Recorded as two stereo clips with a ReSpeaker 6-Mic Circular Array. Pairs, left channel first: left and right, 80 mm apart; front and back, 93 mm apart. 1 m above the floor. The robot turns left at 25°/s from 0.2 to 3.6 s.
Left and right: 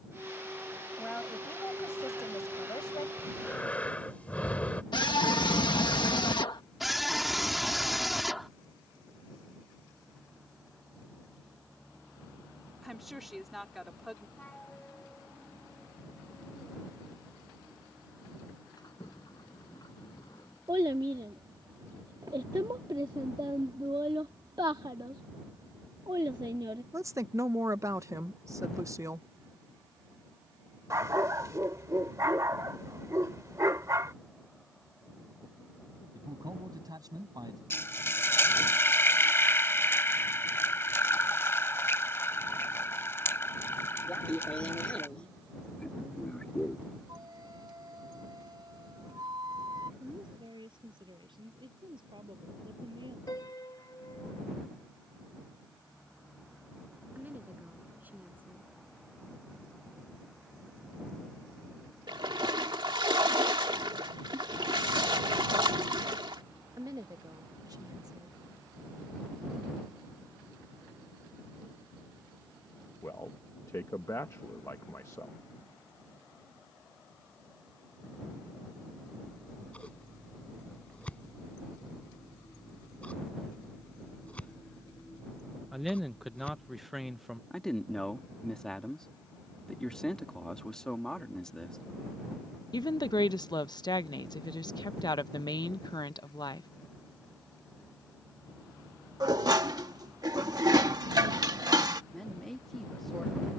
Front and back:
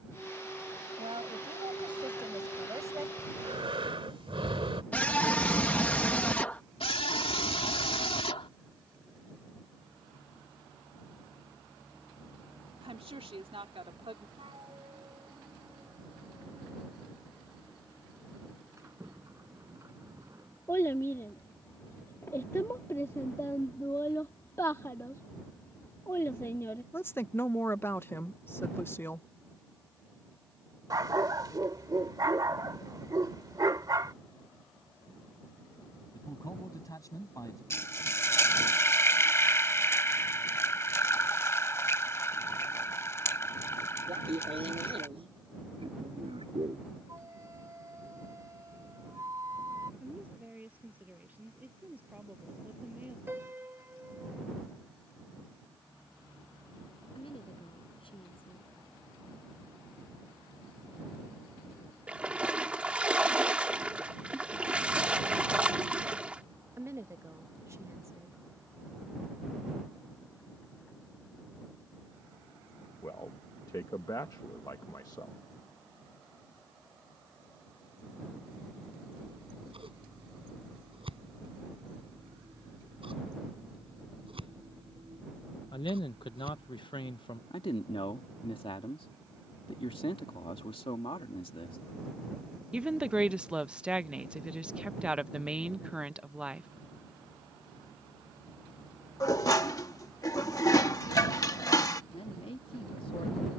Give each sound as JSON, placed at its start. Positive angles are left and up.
{"t": 1.0, "sound": "a woman speaking", "azimuth_deg": 170}
{"t": 3.2, "sound": "breathing", "azimuth_deg": 175}
{"t": 4.9, "sound": "a scream", "azimuth_deg": 70}
{"t": 6.8, "sound": "a scream", "azimuth_deg": 0}
{"t": 12.8, "sound": "a woman speaking", "azimuth_deg": -175}
{"t": 14.4, "sound": "a flute", "azimuth_deg": 165}
{"t": 18.8, "sound": "a sliding door", "azimuth_deg": 125}
{"t": 20.7, "sound": "a child speaking", "azimuth_deg": -60}
{"t": 26.9, "sound": "a woman speaking", "azimuth_deg": -55}
{"t": 30.9, "sound": "a dog barking", "azimuth_deg": -135}
{"t": 36.1, "sound": "a man speaking", "azimuth_deg": -55}
{"t": 37.7, "sound": "frying", "azimuth_deg": 45}
{"t": 44.1, "sound": "laughter", "azimuth_deg": 165}
{"t": 47.1, "sound": "a flute", "azimuth_deg": -125}
{"t": 50.0, "sound": "a woman speaking", "azimuth_deg": -110}
{"t": 53.3, "sound": "a piano", "azimuth_deg": 115}
{"t": 57.1, "sound": "a woman speaking", "azimuth_deg": -20}
{"t": 62.1, "sound": "a splash", "azimuth_deg": -105}
{"t": 66.8, "sound": "a woman speaking", "azimuth_deg": -125}
{"t": 73.0, "sound": "a man speaking", "azimuth_deg": 45}
{"t": 79.2, "sound": "scissors", "azimuth_deg": 165}
{"t": 85.7, "sound": "a man speaking", "azimuth_deg": 0}
{"t": 87.5, "sound": "a man speaking", "azimuth_deg": 10}
{"t": 92.7, "sound": "a woman speaking", "azimuth_deg": 100}
{"t": 99.2, "sound": "dishes clattering", "azimuth_deg": -50}
{"t": 102.1, "sound": "a man speaking", "azimuth_deg": 5}